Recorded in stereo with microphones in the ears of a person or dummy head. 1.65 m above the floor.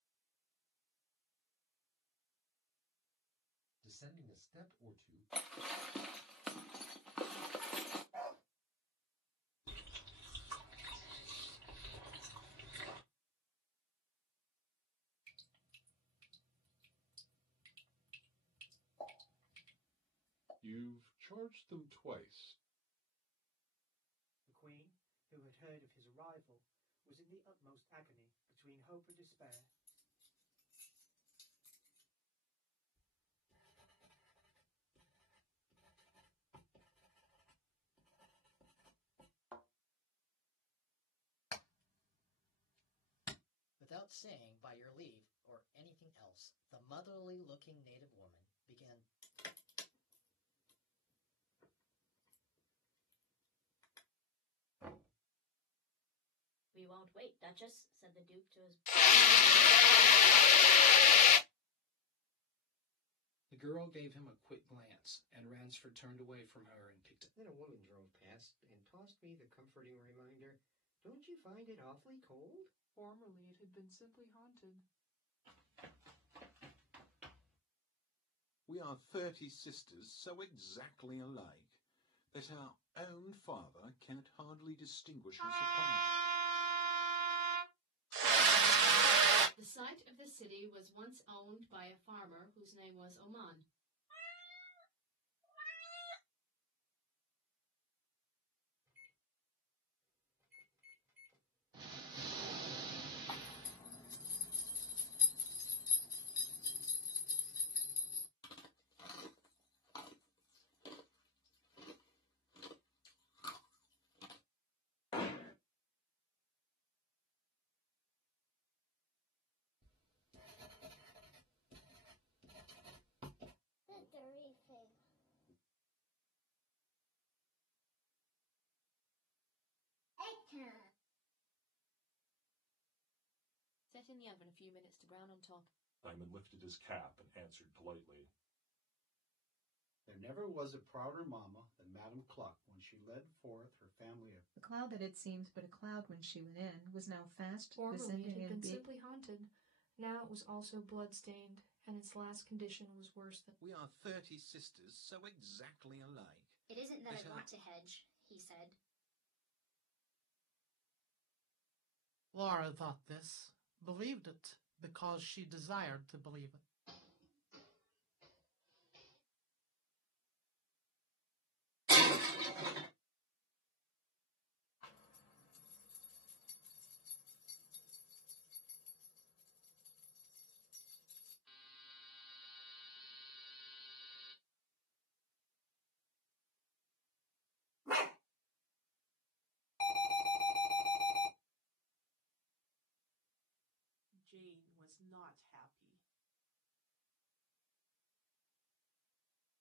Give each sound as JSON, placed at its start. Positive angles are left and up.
{"t": 3.8, "sound": "a man speaking", "side_deg": -20, "distance_m": 2.5}
{"t": 5.3, "sound": "dishes clattering", "side_deg": 0, "distance_m": 0.6}
{"t": 8.1, "sound": "a dog barking", "side_deg": -15, "distance_m": 2.0}
{"t": 9.7, "sound": "chewing", "side_deg": -20, "distance_m": 2.5}
{"t": 15.3, "sound": "dripping", "side_deg": -30, "distance_m": 2.0}
{"t": 19.0, "sound": "a pop", "side_deg": 10, "distance_m": 1.9}
{"t": 20.6, "sound": "a man speaking", "side_deg": -30, "distance_m": 1.1}
{"t": 24.5, "sound": "a man speaking", "side_deg": -20, "distance_m": 1.5}
{"t": 29.1, "sound": "keys jangling", "side_deg": 15, "distance_m": 1.8}
{"t": 33.0, "sound": "writing", "side_deg": -5, "distance_m": 1.7}
{"t": 39.5, "sound": "a thud", "side_deg": -10, "distance_m": 1.4}
{"t": 41.5, "sound": "hammering", "side_deg": 15, "distance_m": 3.0}
{"t": 43.8, "sound": "a man speaking", "side_deg": 85, "distance_m": 0.6}
{"t": 49.2, "sound": "crushing", "side_deg": 15, "distance_m": 1.0}
{"t": 54.8, "sound": "knocking", "side_deg": -15, "distance_m": 0.8}
{"t": 56.7, "sound": "a woman speaking", "side_deg": -5, "distance_m": 1.5}
{"t": 58.9, "sound": "a scream", "side_deg": 35, "distance_m": 0.7}
{"t": 63.5, "sound": "a man speaking", "side_deg": 0, "distance_m": 1.7}
{"t": 67.4, "sound": "a man speaking", "side_deg": -5, "distance_m": 1.8}
{"t": 73.0, "sound": "a woman speaking", "side_deg": 10, "distance_m": 1.1}
{"t": 75.5, "sound": "running footsteps", "side_deg": -30, "distance_m": 2.0}
{"t": 78.7, "sound": "a man speaking", "side_deg": 20, "distance_m": 0.6}
{"t": 85.4, "sound": "a trumpet", "side_deg": -80, "distance_m": 1.2}
{"t": 88.1, "sound": "a scream", "side_deg": -60, "distance_m": 0.8}
{"t": 89.6, "sound": "a woman speaking", "side_deg": -35, "distance_m": 2.0}
{"t": 94.1, "sound": "a cat meowing", "side_deg": 15, "distance_m": 2.5}
{"t": 98.9, "sound": "a microwave", "side_deg": -15, "distance_m": 2.5}
{"t": 101.7, "sound": "an explosion", "side_deg": -25, "distance_m": 0.6}
{"t": 103.3, "sound": "a zipper", "side_deg": 15, "distance_m": 0.6}
{"t": 108.4, "sound": "chewing", "side_deg": 20, "distance_m": 1.0}
{"t": 115.1, "sound": "hammering", "side_deg": 25, "distance_m": 1.1}
{"t": 119.8, "sound": "writing", "side_deg": -30, "distance_m": 1.4}
{"t": 123.9, "sound": "a child speaking", "side_deg": 15, "distance_m": 0.6}
{"t": 130.2, "sound": "a child speaking", "side_deg": -5, "distance_m": 0.6}
{"t": 133.9, "sound": "a woman speaking", "side_deg": 25, "distance_m": 0.6}
{"t": 136.0, "sound": "a man speaking", "side_deg": -20, "distance_m": 1.4}
{"t": 140.1, "sound": "a man speaking", "side_deg": -25, "distance_m": 1.6}
{"t": 144.6, "sound": "a woman speaking", "side_deg": -55, "distance_m": 0.7}
{"t": 147.8, "sound": "a woman speaking", "side_deg": -40, "distance_m": 1.0}
{"t": 153.6, "sound": "a man speaking", "side_deg": -60, "distance_m": 0.5}
{"t": 156.7, "sound": "a woman speaking", "side_deg": -60, "distance_m": 1.1}
{"t": 162.3, "sound": "a man speaking", "side_deg": -65, "distance_m": 0.6}
{"t": 166.9, "sound": "footsteps", "side_deg": -10, "distance_m": 1.7}
{"t": 171.9, "sound": "breaking glass", "side_deg": -20, "distance_m": 0.9}
{"t": 174.8, "sound": "a zipper", "side_deg": 30, "distance_m": 0.9}
{"t": 181.5, "sound": "a buzzer", "side_deg": 0, "distance_m": 0.8}
{"t": 187.9, "sound": "a dog barking", "side_deg": -10, "distance_m": 1.3}
{"t": 189.8, "sound": "an alarm", "side_deg": 15, "distance_m": 2.0}
{"t": 194.1, "sound": "a woman speaking", "side_deg": -65, "distance_m": 1.2}